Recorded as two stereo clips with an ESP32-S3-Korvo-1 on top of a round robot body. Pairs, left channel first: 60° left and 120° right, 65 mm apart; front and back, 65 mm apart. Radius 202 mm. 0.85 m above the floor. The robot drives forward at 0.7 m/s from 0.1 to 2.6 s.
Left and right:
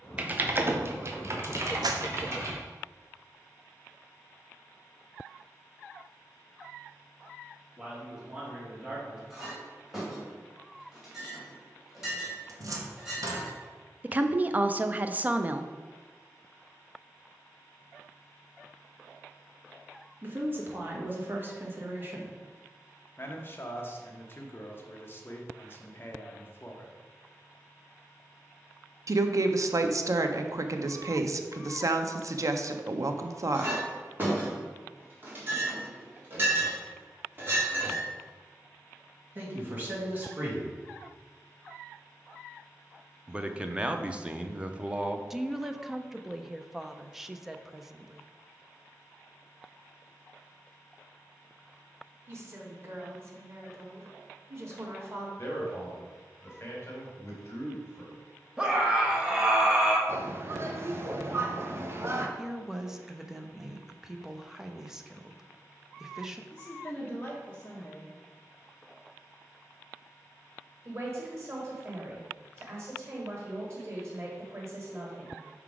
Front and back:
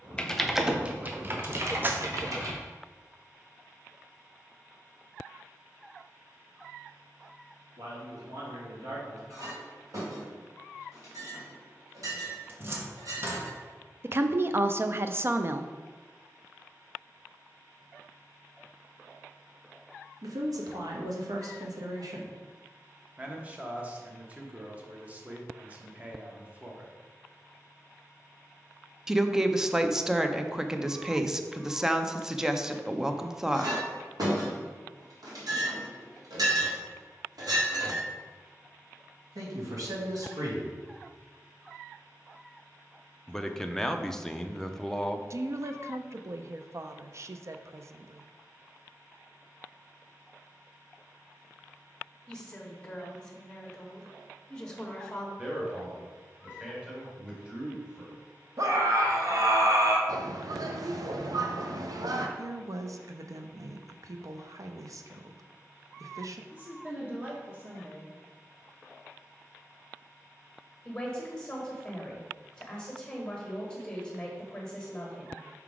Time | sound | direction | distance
0.2 | typing on a keyboard | 70° right | 0.9 m
1.8 | a clap | 120° right | 0.5 m
7.8 | a man speaking | 160° left | 2 m
9.3 | a clink | 155° left | 3 m
12.5 | a cupboard door | 135° right | 1.3 m
14.0 | a woman speaking | 170° right | 0.6 m
20.2 | a woman speaking | 175° right | 1.4 m
23.2 | a man speaking | 115° left | 1.0 m
29.1 | a woman speaking | 100° right | 0.6 m
33.5 | a clink | 175° right | 1.6 m
39.4 | a man speaking | straight behind | 2 m
43.3 | a man speaking | 75° right | 0.7 m
45.3 | a woman speaking | 155° left | 0.6 m
52.3 | a woman speaking | 75° right | 1.4 m
55.4 | a man speaking | 105° left | 1.8 m
58.6 | a scream | 160° left | 1.4 m
60.1 | a bird | 170° right | 0.7 m
62.4 | a woman speaking | 155° left | 0.7 m
66.5 | a woman speaking | 125° left | 1.4 m
70.8 | a man speaking | 75° right | 1.6 m